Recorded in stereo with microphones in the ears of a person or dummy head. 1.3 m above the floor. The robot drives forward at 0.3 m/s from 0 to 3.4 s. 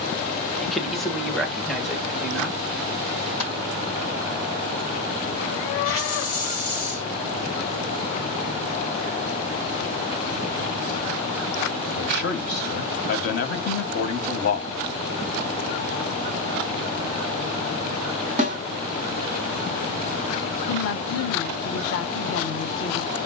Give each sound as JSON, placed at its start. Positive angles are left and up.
{"t": 0.6, "sound": "a man speaking", "side_deg": -5, "distance_m": 1.1}
{"t": 3.4, "sound": "a ringtone", "side_deg": 40, "distance_m": 3.5}
{"t": 5.8, "sound": "a hiss", "side_deg": 40, "distance_m": 1.0}
{"t": 11.9, "sound": "a man speaking", "side_deg": 40, "distance_m": 1.1}
{"t": 18.4, "sound": "a snare drum", "side_deg": -40, "distance_m": 1.2}
{"t": 20.7, "sound": "a woman speaking", "side_deg": 60, "distance_m": 0.7}